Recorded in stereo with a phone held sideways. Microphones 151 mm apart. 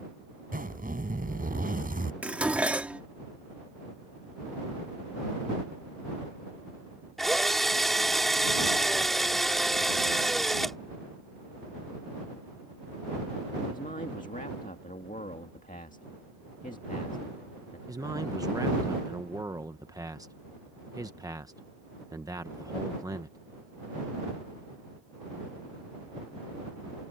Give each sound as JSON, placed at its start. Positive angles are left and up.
{"t": 0.5, "sound": "a zipper", "side_deg": -75}
{"t": 2.2, "sound": "dishes clattering", "side_deg": -10}
{"t": 7.2, "sound": "a drill", "side_deg": 0}
{"t": 13.7, "sound": "a man speaking", "side_deg": 60}
{"t": 17.9, "sound": "a man speaking", "side_deg": -25}